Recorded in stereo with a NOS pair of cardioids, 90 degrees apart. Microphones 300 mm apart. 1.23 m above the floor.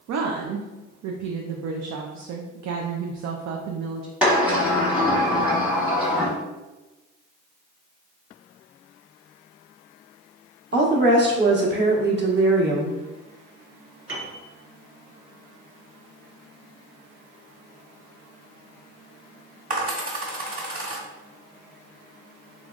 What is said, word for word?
"Run?" repeated the British officer, gathering himself up in military. All the rest was apparently delirium.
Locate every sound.
0.1 s a woman speaking: 65° right, 0.6 m
4.2 s a sliding door: 5° right, 1.1 m
10.7 s a woman speaking: 35° right, 1.2 m
14.1 s a piano: 15° right, 1.7 m
19.7 s a dropped coin: 30° right, 1.6 m